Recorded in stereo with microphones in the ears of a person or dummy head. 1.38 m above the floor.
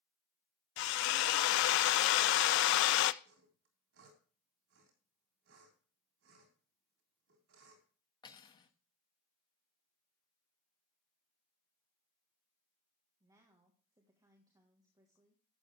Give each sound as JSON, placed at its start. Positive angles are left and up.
{"t": 0.8, "sound": "a drill", "side_deg": 70, "distance_m": 0.5}
{"t": 3.2, "sound": "sawing", "side_deg": -80, "distance_m": 3.5}
{"t": 8.2, "sound": "cutlery clinking", "side_deg": 25, "distance_m": 1.0}
{"t": 13.2, "sound": "a woman speaking", "side_deg": -20, "distance_m": 1.5}